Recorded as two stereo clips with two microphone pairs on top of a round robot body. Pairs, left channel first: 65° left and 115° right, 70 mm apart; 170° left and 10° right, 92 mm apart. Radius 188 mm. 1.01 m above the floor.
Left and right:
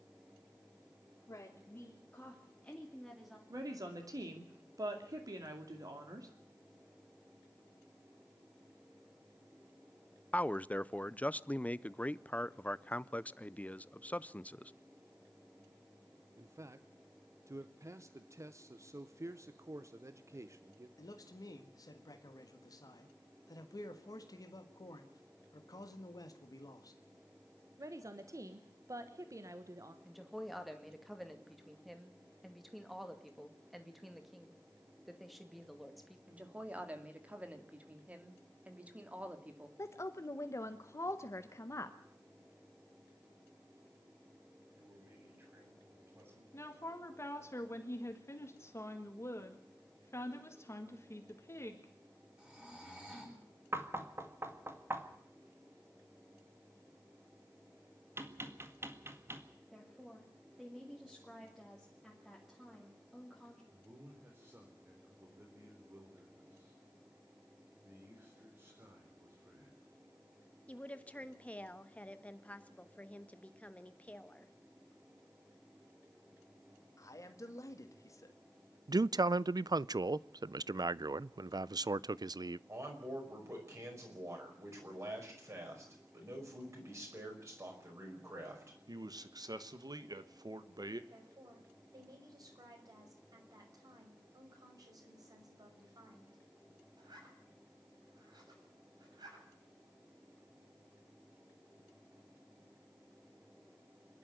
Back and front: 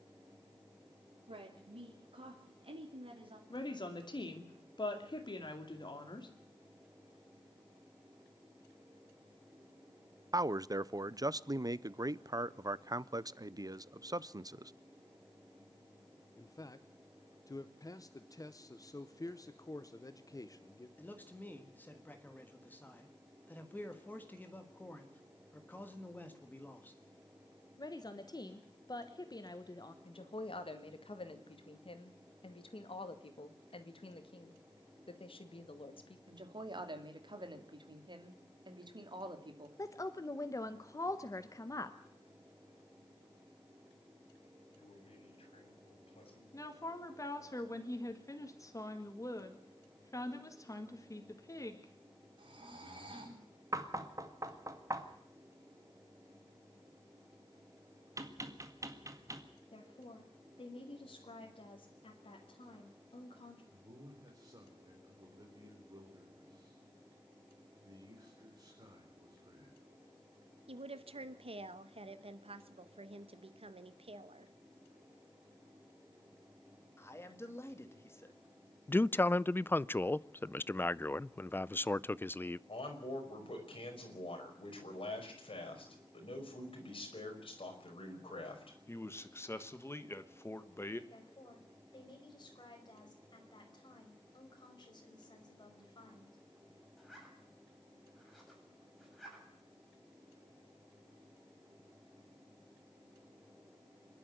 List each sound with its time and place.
1.3 s a woman speaking: 10° left, 3.5 m; by 3.4 s 30° right, 3 m
3.5 s a woman speaking: 150° right, 2.5 m
10.3 s a man speaking: 5° right, 0.8 m
16.4 s a man speaking: 145° right, 1.0 m
21.0 s a man speaking: 100° left, 1.6 m
27.8 s a woman speaking: 150° right, 1.5 m
30.1 s a woman speaking: 155° left, 2.5 m
36.3 s a woman speaking: 45° right, 2.5 m
39.8 s a woman speaking: 115° left, 0.9 m
44.8 s a man speaking: 175° right, 6.5 m
46.5 s a woman speaking: 115° left, 2 m
52.4 s snoring: 40° right, 8 m
53.7 s knocking: 65° right, 2.0 m
59.7 s a woman speaking: 155° left, 2.5 m
63.7 s a man speaking: 60° right, 4.5 m
70.7 s a woman speaking: 10° right, 1.4 m
77.0 s a man speaking: 105° left, 2.5 m
78.9 s a man speaking: 120° right, 0.5 m
82.7 s a man speaking: 165° right, 5.5 m
88.9 s a man speaking: 130° right, 1.7 m
91.1 s a woman speaking: 150° right, 5.5 m
97.0 s a zipper: 105° right, 7 m